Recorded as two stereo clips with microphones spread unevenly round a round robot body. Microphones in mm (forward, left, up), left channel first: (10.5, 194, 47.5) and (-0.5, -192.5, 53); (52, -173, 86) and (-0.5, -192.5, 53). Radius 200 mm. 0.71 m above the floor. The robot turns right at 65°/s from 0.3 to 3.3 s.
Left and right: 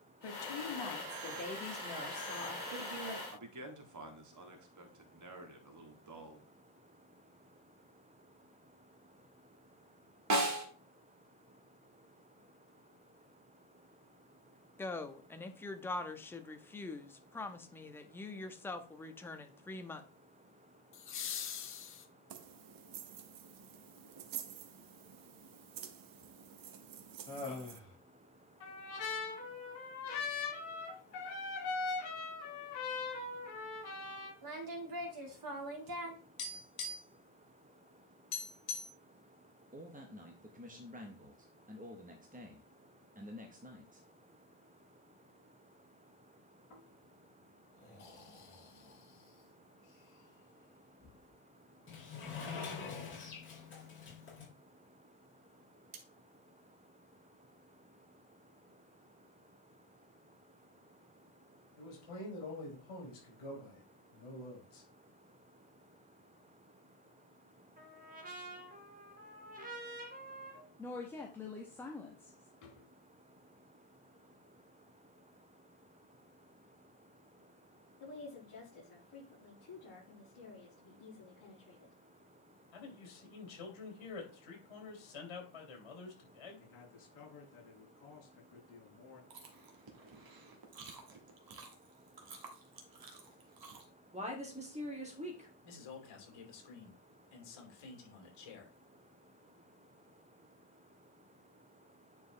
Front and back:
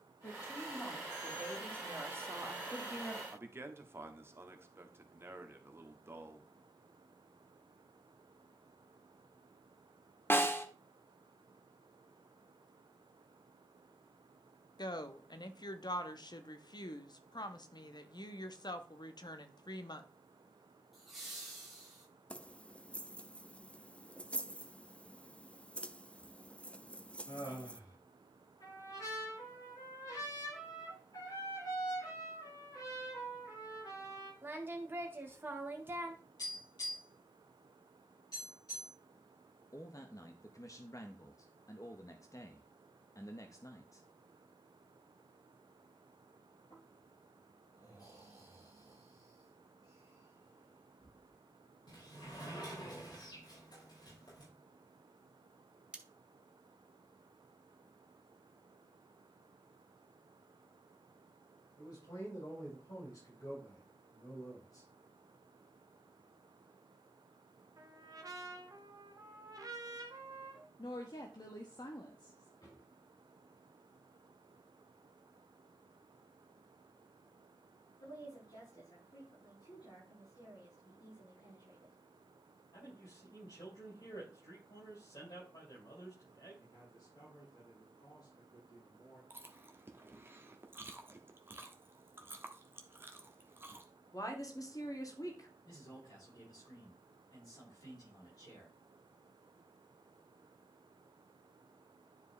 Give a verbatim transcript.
For two months, the baby's nurse saw a figure. I began to find this unexpected narrative a little dull. Go, and if your daughter should refuse, promise me that you yourself will return in three months. Uh. London Bridge is falling down. All that night the Commission wrangled, and all the next day, and the next night. It was plain that only the ponies could go by it, no loads. Nor yet Lily's silence. The ways of justice are frequently too dark and mysterious to be easily penetrated. Haven't you seen children here at street corners sent out by their mothers to beg? We have discovered that it would cost a good deal more. Why this mysterious week? Missus Oldcastle gave a scream and sunk fainting on a chair.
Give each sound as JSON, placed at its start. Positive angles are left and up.
{"t": 0.2, "sound": "a woman speaking", "azimuth_deg": 85, "distance_m": 1.8}
{"t": 3.3, "sound": "a man speaking", "azimuth_deg": -135, "distance_m": 1.6}
{"t": 10.3, "sound": "a snare drum", "azimuth_deg": -40, "distance_m": 1.5}
{"t": 14.8, "sound": "a woman speaking", "azimuth_deg": 5, "distance_m": 0.8}
{"t": 20.9, "sound": "laughter", "azimuth_deg": 140, "distance_m": 1.2}
{"t": 22.3, "sound": "keys jangling", "azimuth_deg": -80, "distance_m": 0.7}
{"t": 27.3, "sound": "laughter", "azimuth_deg": 15, "distance_m": 4.5}
{"t": 28.6, "sound": "a trumpet", "azimuth_deg": 55, "distance_m": 4.0}
{"t": 34.4, "sound": "singing", "azimuth_deg": -130, "distance_m": 1.9}
{"t": 36.4, "sound": "tapping", "azimuth_deg": 70, "distance_m": 3.5}
{"t": 39.7, "sound": "a man speaking", "azimuth_deg": -30, "distance_m": 0.9}
{"t": 46.7, "sound": "snoring", "azimuth_deg": 25, "distance_m": 6.5}
{"t": 51.9, "sound": "a sliding door", "azimuth_deg": 25, "distance_m": 4.0}
{"t": 55.9, "sound": "cutlery clinking", "azimuth_deg": -85, "distance_m": 1.3}
{"t": 61.8, "sound": "a man speaking", "azimuth_deg": 65, "distance_m": 4.0}
{"t": 67.8, "sound": "a trumpet", "azimuth_deg": -160, "distance_m": 1.3}
{"t": 70.8, "sound": "a woman speaking", "azimuth_deg": 5, "distance_m": 0.9}
{"t": 72.6, "sound": "a drawer", "azimuth_deg": 60, "distance_m": 3.0}
{"t": 78.0, "sound": "a woman speaking", "azimuth_deg": 45, "distance_m": 5.0}
{"t": 82.7, "sound": "a man speaking", "azimuth_deg": 75, "distance_m": 3.0}
{"t": 86.6, "sound": "a man speaking", "azimuth_deg": 35, "distance_m": 5.5}
{"t": 89.3, "sound": "chewing", "azimuth_deg": -125, "distance_m": 1.4}
{"t": 94.1, "sound": "a woman speaking", "azimuth_deg": -20, "distance_m": 2.0}
{"t": 95.6, "sound": "a man speaking", "azimuth_deg": 65, "distance_m": 3.0}